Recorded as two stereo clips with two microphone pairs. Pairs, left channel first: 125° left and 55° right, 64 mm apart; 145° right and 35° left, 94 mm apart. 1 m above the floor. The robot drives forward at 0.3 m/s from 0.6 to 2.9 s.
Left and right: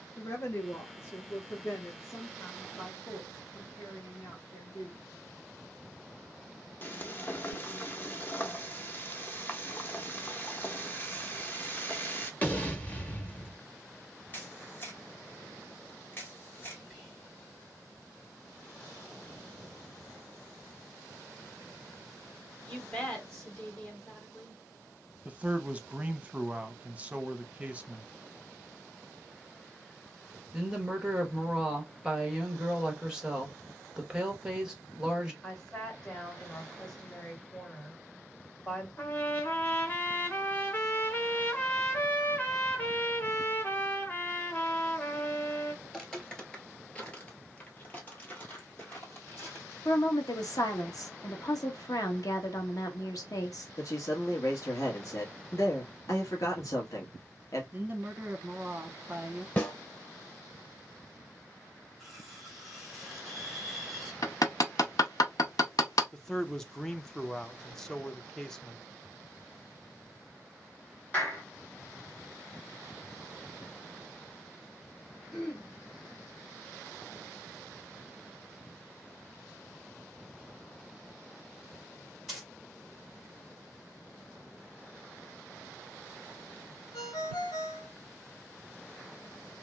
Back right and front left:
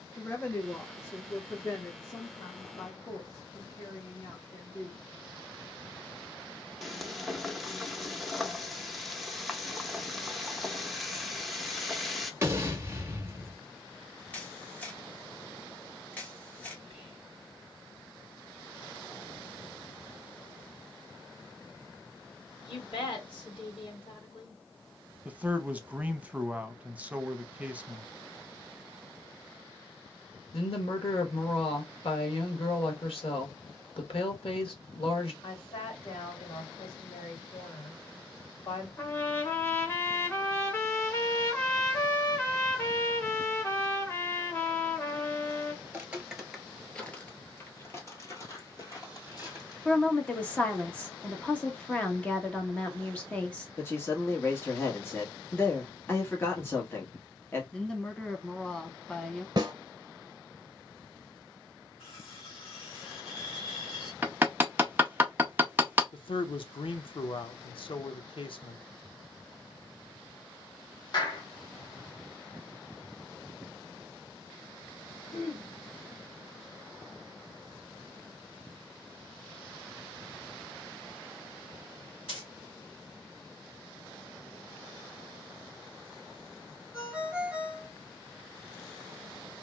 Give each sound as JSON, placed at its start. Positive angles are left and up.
{"t": 0.2, "sound": "a woman speaking", "azimuth_deg": 150, "distance_m": 0.8}
{"t": 6.8, "sound": "frying", "azimuth_deg": 125, "distance_m": 0.5}
{"t": 12.4, "sound": "an explosion", "azimuth_deg": 80, "distance_m": 0.7}
{"t": 14.3, "sound": "a camera shutter", "azimuth_deg": 150, "distance_m": 0.9}
{"t": 16.9, "sound": "whispering", "azimuth_deg": -155, "distance_m": 2.0}
{"t": 22.6, "sound": "a woman speaking", "azimuth_deg": -170, "distance_m": 2.5}
{"t": 25.2, "sound": "a man speaking", "azimuth_deg": -15, "distance_m": 0.5}
{"t": 30.5, "sound": "a woman speaking", "azimuth_deg": -135, "distance_m": 1.2}
{"t": 35.4, "sound": "a woman speaking", "azimuth_deg": -160, "distance_m": 2.5}
{"t": 39.0, "sound": "a trumpet", "azimuth_deg": 165, "distance_m": 0.8}
{"t": 45.8, "sound": "footsteps", "azimuth_deg": 35, "distance_m": 1.0}
{"t": 49.9, "sound": "a woman speaking", "azimuth_deg": 140, "distance_m": 1.0}
{"t": 53.8, "sound": "a man speaking", "azimuth_deg": 150, "distance_m": 1.1}
{"t": 57.7, "sound": "a woman speaking", "azimuth_deg": -65, "distance_m": 0.8}
{"t": 59.6, "sound": "a snare drum", "azimuth_deg": 60, "distance_m": 1.0}
{"t": 62.0, "sound": "cutlery clinking", "azimuth_deg": -145, "distance_m": 1.3}
{"t": 64.2, "sound": "hammering", "azimuth_deg": 105, "distance_m": 0.6}
{"t": 66.1, "sound": "a man speaking", "azimuth_deg": -155, "distance_m": 0.5}
{"t": 71.1, "sound": "a clap", "azimuth_deg": -175, "distance_m": 1.3}
{"t": 75.3, "sound": "throat clearing", "azimuth_deg": -155, "distance_m": 2.0}
{"t": 82.3, "sound": "a dropped coin", "azimuth_deg": -150, "distance_m": 1.5}
{"t": 86.9, "sound": "a ringtone", "azimuth_deg": 120, "distance_m": 1.2}